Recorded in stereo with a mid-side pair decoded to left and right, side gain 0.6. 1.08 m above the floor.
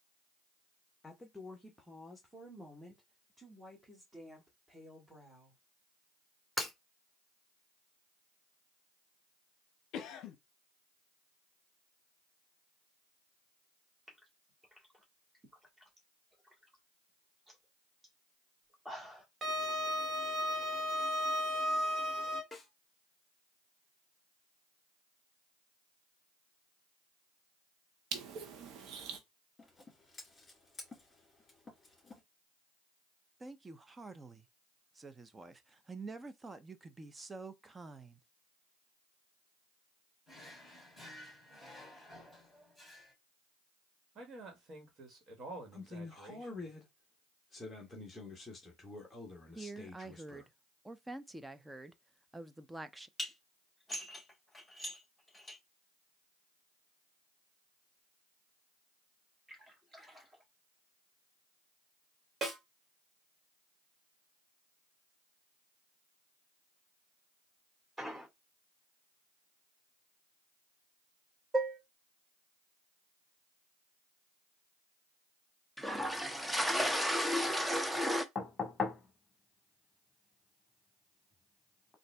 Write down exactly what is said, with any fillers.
At the door he paused for a moment to wipe his damp, pale brow. Thank you heartily, said his wife. I never thought you could be so kind. I do not think this at all an Something exaggeration. Horrid, said Anthony's younger sister to her elder in a Here stage I whisper. heard, or fancied I heard, out of the black sh-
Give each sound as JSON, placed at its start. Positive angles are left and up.
{"t": 1.0, "sound": "a woman speaking", "azimuth_deg": 20, "distance_m": 0.8}
{"t": 6.6, "sound": "breaking glass", "azimuth_deg": -5, "distance_m": 3.0}
{"t": 9.9, "sound": "a cough", "azimuth_deg": 65, "distance_m": 0.7}
{"t": 14.1, "sound": "a gasp", "azimuth_deg": -10, "distance_m": 1.8}
{"t": 19.4, "sound": "a violin", "azimuth_deg": -40, "distance_m": 1.7}
{"t": 22.5, "sound": "a snare drum", "azimuth_deg": 10, "distance_m": 1.6}
{"t": 28.1, "sound": "crushing", "azimuth_deg": -60, "distance_m": 1.0}
{"t": 29.6, "sound": "scissors", "azimuth_deg": 20, "distance_m": 2.5}
{"t": 33.4, "sound": "a man speaking", "azimuth_deg": -20, "distance_m": 0.6}
{"t": 40.3, "sound": "a drawer", "azimuth_deg": 0, "distance_m": 3.0}
{"t": 44.1, "sound": "a man speaking", "azimuth_deg": -45, "distance_m": 1.7}
{"t": 45.7, "sound": "a man speaking", "azimuth_deg": 5, "distance_m": 1.2}
{"t": 49.5, "sound": "a woman speaking", "azimuth_deg": -10, "distance_m": 0.6}
{"t": 53.2, "sound": "dishes clattering", "azimuth_deg": 5, "distance_m": 2.5}
{"t": 59.5, "sound": "a splash", "azimuth_deg": -20, "distance_m": 2.5}
{"t": 62.4, "sound": "a snare drum", "azimuth_deg": -35, "distance_m": 1.9}
{"t": 68.0, "sound": "an explosion", "azimuth_deg": -10, "distance_m": 3.0}
{"t": 71.5, "sound": "dishes clattering", "azimuth_deg": -20, "distance_m": 1.0}
{"t": 75.8, "sound": "a toilet flushing", "azimuth_deg": -5, "distance_m": 0.6}
{"t": 78.3, "sound": "knocking", "azimuth_deg": 25, "distance_m": 1.5}